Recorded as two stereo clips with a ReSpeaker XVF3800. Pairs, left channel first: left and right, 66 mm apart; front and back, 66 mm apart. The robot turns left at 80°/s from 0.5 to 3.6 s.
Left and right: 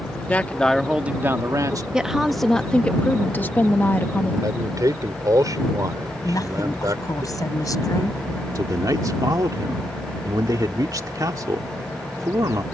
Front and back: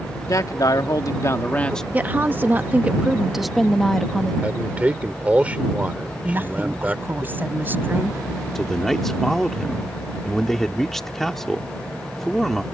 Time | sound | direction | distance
0.3 | a man speaking | 25° left | ?
1.9 | a woman speaking | 145° right | ?
4.4 | a man speaking | 110° right | ?
6.2 | a woman speaking | 120° left | ?
8.6 | a man speaking | 85° right | ?